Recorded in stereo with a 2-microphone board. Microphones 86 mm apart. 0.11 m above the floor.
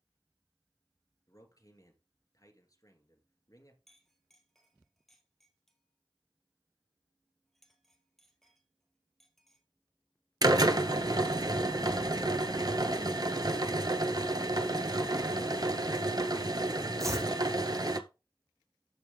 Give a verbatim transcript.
The rope came in, tight and stringed, and ring it.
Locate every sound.
1.3 s a man speaking: 45° left (ahead or behind), 2 m
3.9 s a clink: 5° left (ahead or behind), 2.0 m
10.4 s a drill: 50° right (ahead or behind), 0.7 m
17.0 s chopping: 35° right (ahead or behind), 1.4 m